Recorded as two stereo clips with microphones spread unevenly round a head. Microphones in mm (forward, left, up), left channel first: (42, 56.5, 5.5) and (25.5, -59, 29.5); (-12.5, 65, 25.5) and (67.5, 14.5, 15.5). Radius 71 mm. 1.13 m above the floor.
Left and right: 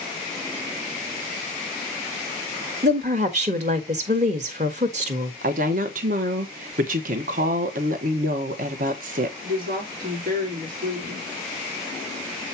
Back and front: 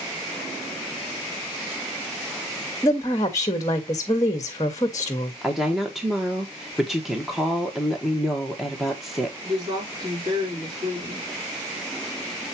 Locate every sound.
2.8 s a woman speaking: 145° right, 1.4 m
5.4 s a woman speaking: 115° right, 1.3 m
9.4 s a woman speaking: 90° right, 4 m